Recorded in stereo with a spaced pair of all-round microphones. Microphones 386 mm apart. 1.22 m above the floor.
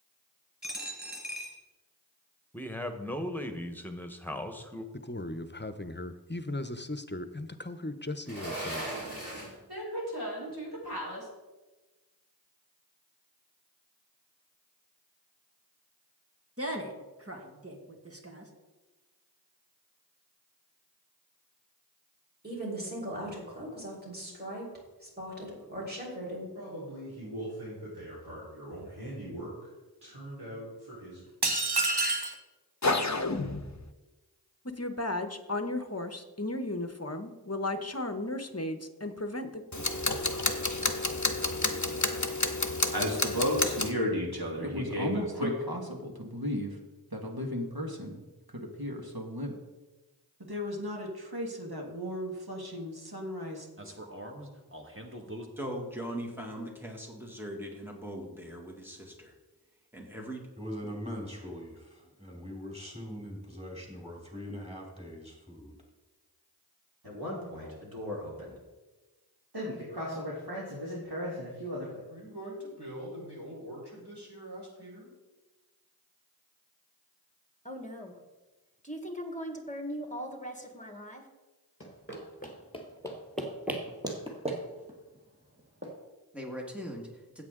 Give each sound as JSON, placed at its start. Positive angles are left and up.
{"t": 0.6, "sound": "a dropped coin", "side_deg": 0, "distance_m": 2.5}
{"t": 2.5, "sound": "a man speaking", "side_deg": 5, "distance_m": 1.0}
{"t": 4.9, "sound": "a man speaking", "side_deg": 30, "distance_m": 0.7}
{"t": 8.2, "sound": "a sliding door", "side_deg": -25, "distance_m": 4.5}
{"t": 9.7, "sound": "a woman speaking", "side_deg": -75, "distance_m": 4.5}
{"t": 16.6, "sound": "a woman speaking", "side_deg": -35, "distance_m": 1.7}
{"t": 22.4, "sound": "a woman speaking", "side_deg": -25, "distance_m": 4.0}
{"t": 26.6, "sound": "a man speaking", "side_deg": -75, "distance_m": 4.0}
{"t": 31.4, "sound": "dishes clattering", "side_deg": -80, "distance_m": 1.1}
{"t": 32.8, "sound": "a whoosh", "side_deg": 45, "distance_m": 0.6}
{"t": 34.6, "sound": "a woman speaking", "side_deg": 40, "distance_m": 0.9}
{"t": 39.7, "sound": "ticking", "side_deg": 50, "distance_m": 0.9}
{"t": 42.9, "sound": "a man speaking", "side_deg": -70, "distance_m": 2.5}
{"t": 44.6, "sound": "a man speaking", "side_deg": -65, "distance_m": 1.7}
{"t": 50.4, "sound": "a woman speaking", "side_deg": -70, "distance_m": 1.7}
{"t": 53.8, "sound": "a man speaking", "side_deg": -30, "distance_m": 1.7}
{"t": 55.6, "sound": "a man speaking", "side_deg": -5, "distance_m": 1.9}
{"t": 60.6, "sound": "a man speaking", "side_deg": -15, "distance_m": 3.0}
{"t": 67.0, "sound": "a man speaking", "side_deg": -65, "distance_m": 4.0}
{"t": 69.5, "sound": "a man speaking", "side_deg": -75, "distance_m": 2.5}
{"t": 72.1, "sound": "a man speaking", "side_deg": -80, "distance_m": 5.0}
{"t": 77.7, "sound": "a woman speaking", "side_deg": 20, "distance_m": 1.5}
{"t": 81.8, "sound": "running footsteps", "side_deg": 35, "distance_m": 1.6}
{"t": 86.3, "sound": "a man speaking", "side_deg": -5, "distance_m": 1.7}